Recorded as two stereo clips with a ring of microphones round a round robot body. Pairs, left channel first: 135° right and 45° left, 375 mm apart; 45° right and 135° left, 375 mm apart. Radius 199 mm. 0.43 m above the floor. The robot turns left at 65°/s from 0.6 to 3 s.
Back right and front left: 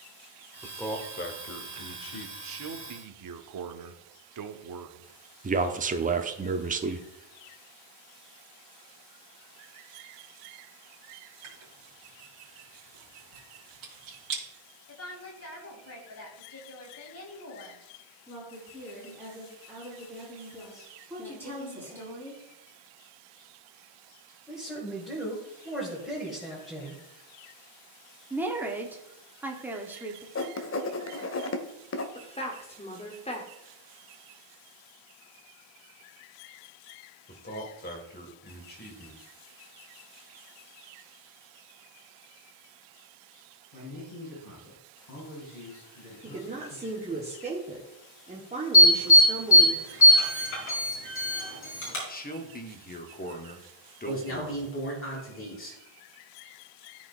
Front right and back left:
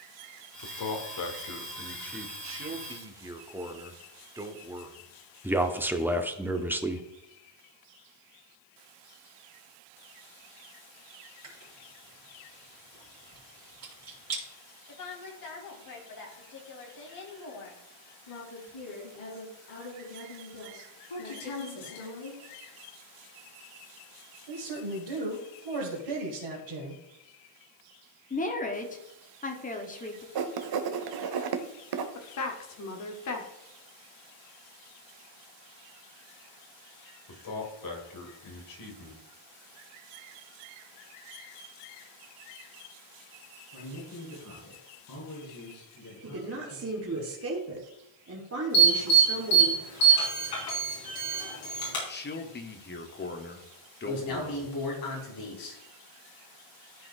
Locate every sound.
0.6 s a man speaking: 35° right, 1.4 m; by 2.3 s 145° right, 1.4 m
2.4 s a man speaking: 95° left, 1.1 m; by 5.1 s 55° left, 1.1 m
5.4 s a man speaking: 60° left, 0.8 m
11.4 s chewing: 85° left, 3 m
14.9 s a woman speaking: 85° right, 3 m
18.3 s a woman speaking: 45° right, 4 m
21.1 s a woman speaking: 50° right, 4.5 m
24.5 s a man speaking: 135° left, 2.5 m
28.3 s a woman speaking: 30° right, 1.3 m
30.4 s writing: 165° left, 0.9 m
32.1 s a woman speaking: 65° right, 1.3 m
37.3 s a man speaking: 70° right, 2.5 m
43.7 s a man speaking: 90° right, 3.5 m
46.2 s a woman speaking: 110° left, 1.6 m
48.7 s an alarm: 75° right, 4 m
52.1 s a man speaking: 85° right, 1.2 m
54.0 s a man speaking: 80° right, 4 m